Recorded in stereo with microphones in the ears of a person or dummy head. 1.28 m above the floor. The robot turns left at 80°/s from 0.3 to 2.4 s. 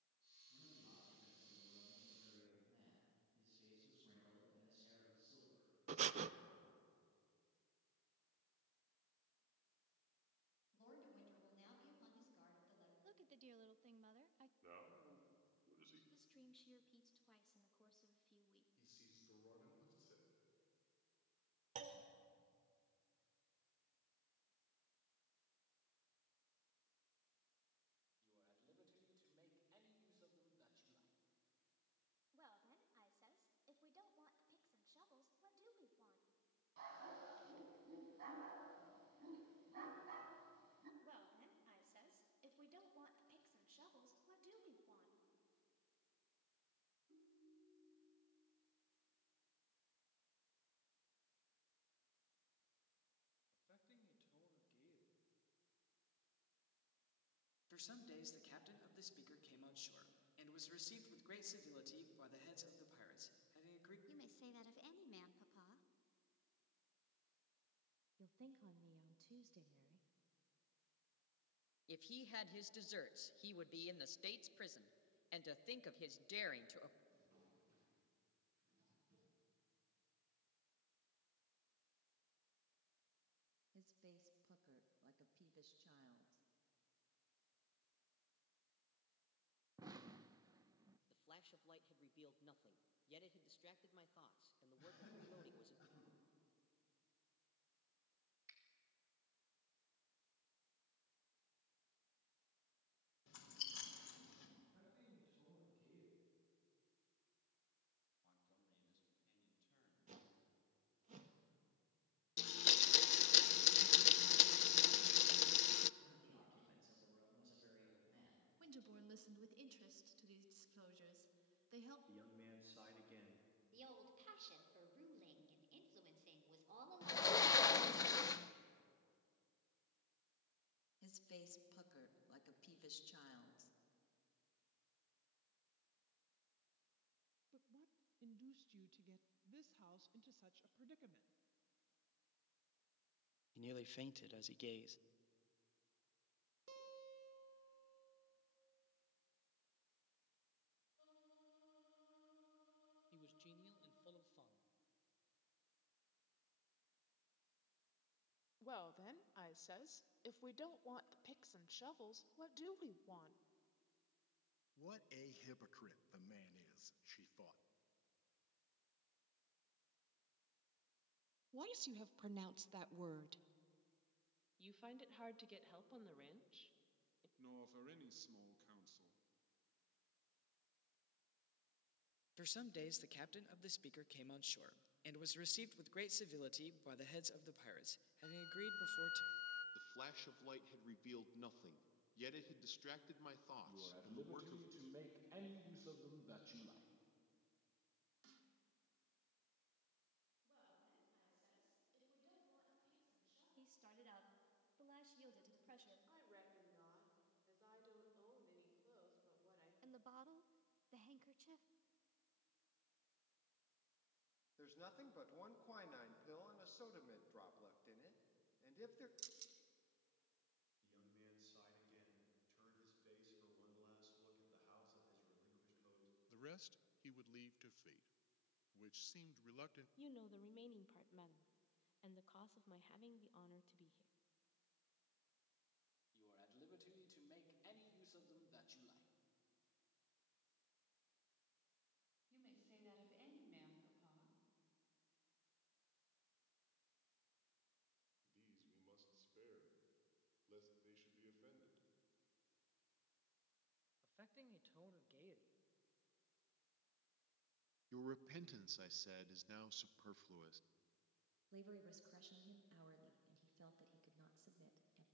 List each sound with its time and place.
0.5 s a man speaking: 115° left, 8 m; by 5.7 s 35° right, 8 m
5.9 s breathing: 35° right (ahead or behind), 0.7 m
10.7 s a woman speaking: 45° left (ahead or behind), 8 m
13.0 s a woman speaking: 40° right (ahead or behind), 0.8 m
14.6 s a man speaking: 50° right (ahead or behind), 3.5 m
16.1 s a woman speaking: 5° left (ahead or behind), 1.5 m
18.8 s a man speaking: 55° left (ahead or behind), 4.5 m
21.8 s a clunk: 40° right (ahead or behind), 1.6 m
28.2 s a man speaking: 20° right (ahead or behind), 5 m
32.3 s a woman speaking: 20° right (ahead or behind), 2 m
36.8 s a dog barking: 55° right (ahead or behind), 3.5 m
41.0 s a woman speaking: 45° right (ahead or behind), 3 m
47.1 s a ringtone: 55° right (ahead or behind), 10 m
53.5 s a man speaking: 50° left (ahead or behind), 2.5 m
57.7 s a man speaking: 85° left, 2.5 m
64.1 s a woman speaking: 75° left (ahead or behind), 1.1 m
68.2 s a woman speaking: 60° right (ahead or behind), 1.0 m
71.9 s a woman speaking: 65° left (ahead or behind), 1.0 m
77.1 s a drawer: 50° right (ahead or behind), 9.5 m
83.7 s a woman speaking: 60° right (ahead or behind), 1.1 m
89.8 s an explosion: 20° right (ahead or behind), 0.6 m
91.1 s a man speaking: 30° left (ahead or behind), 1.0 m
94.8 s laughter: 65° left (ahead or behind), 9 m
98.5 s a finger snap: 15° right (ahead or behind), 2.5 m
103.3 s chewing: 80° left, 4 m
104.6 s a man speaking: 70° right (ahead or behind), 9.5 m
108.2 s a man speaking: 50° left (ahead or behind), 7.5 m
110.1 s a whoosh: 40° right (ahead or behind), 1.4 m
112.4 s a blender: 40° left (ahead or behind), 0.7 m
116.0 s a man speaking: 75° right (ahead or behind), 5 m
118.6 s a woman speaking: 80° right, 2.0 m
122.1 s a man speaking: 10° right (ahead or behind), 3 m
123.7 s a woman speaking: 45° right (ahead or behind), 3.5 m
127.0 s a sliding door: 20° left (ahead or behind), 0.6 m
131.0 s a woman speaking: 80° left, 2.5 m
137.5 s a woman speaking: 60° right (ahead or behind), 0.6 m
143.6 s a man speaking: 40° left (ahead or behind), 0.5 m
146.7 s a guitar: 90° right, 3.5 m
151.0 s a violin: 85° left, 4.5 m
153.1 s a man speaking: 40° left (ahead or behind), 1.2 m
158.6 s a woman speaking: 20° left (ahead or behind), 0.5 m
164.8 s a man speaking: 80° left, 0.8 m
171.5 s a woman speaking: 30° right (ahead or behind), 0.6 m
174.6 s a woman speaking: 5° right (ahead or behind), 1.3 m
177.4 s a man speaking: 60° right (ahead or behind), 1.4 m
182.4 s a man speaking: 45° left (ahead or behind), 0.5 m
188.2 s a flute: 50° left (ahead or behind), 1.8 m
189.8 s a man speaking: 50° left (ahead or behind), 0.8 m
193.7 s a man speaking: 15° right (ahead or behind), 1.8 m
198.2 s a snare drum: 75° right (ahead or behind), 1.9 m
200.4 s a woman speaking: 65° right (ahead or behind), 7 m
203.6 s a woman speaking: 45° right (ahead or behind), 2.5 m
206.1 s a woman speaking: 20° right (ahead or behind), 5 m
209.8 s a woman speaking: 40° right (ahead or behind), 0.6 m
214.6 s a man speaking: 15° left (ahead or behind), 2.5 m
219.2 s keys jangling: 85° right, 1.7 m
220.8 s a man speaking: 60° right (ahead or behind), 7 m
226.3 s a man speaking: 70° left (ahead or behind), 0.6 m
230.0 s a woman speaking: 35° left (ahead or behind), 0.8 m
236.1 s a man speaking: 20° left (ahead or behind), 3 m
242.3 s a woman speaking: 10° right (ahead or behind), 7 m
248.2 s a man speaking: 40° right (ahead or behind), 3.5 m
254.0 s a man speaking: 10° right (ahead or behind), 1.3 m
257.9 s a man speaking: 65° right (ahead or behind), 0.6 m
261.5 s a woman speaking: 80° right, 1.5 m